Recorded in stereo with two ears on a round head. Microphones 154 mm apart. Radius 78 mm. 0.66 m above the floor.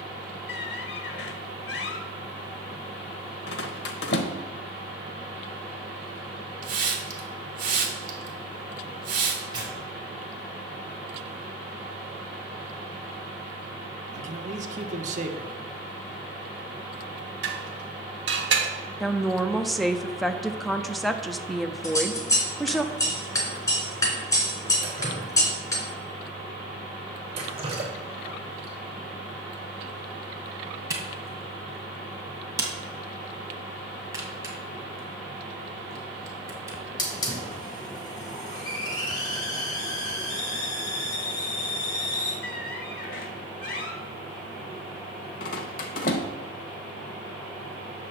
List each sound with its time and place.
0.5 s a squeak: 65° left (ahead or behind), 0.9 m
6.6 s a hiss: 50° right (ahead or behind), 1.8 m
9.5 s tearing paper: 30° right (ahead or behind), 3 m
14.1 s a man speaking: 45° right (ahead or behind), 0.9 m
17.4 s dishes clattering: 70° right (ahead or behind), 1.5 m
19.0 s a woman speaking: centre (ahead or behind), 0.5 m
21.8 s scissors: 20° left (ahead or behind), 3 m
24.8 s dripping: 40° right (ahead or behind), 2.5 m
30.9 s a camera shutter: 20° right (ahead or behind), 2 m
37.0 s a hiss: 25° left (ahead or behind), 2.5 m
42.4 s a squeak: 50° left (ahead or behind), 1.1 m